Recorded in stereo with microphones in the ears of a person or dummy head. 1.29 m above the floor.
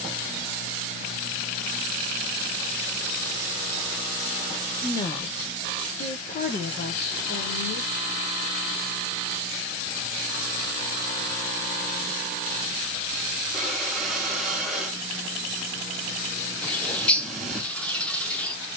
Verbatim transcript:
No, there are forty of us, I believe.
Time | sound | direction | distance
4.8 | a woman speaking | 15° left (ahead or behind) | 0.7 m
13.5 | breathing | centre (ahead or behind) | 0.9 m
16.6 | a bird | 5° left (ahead or behind) | 0.6 m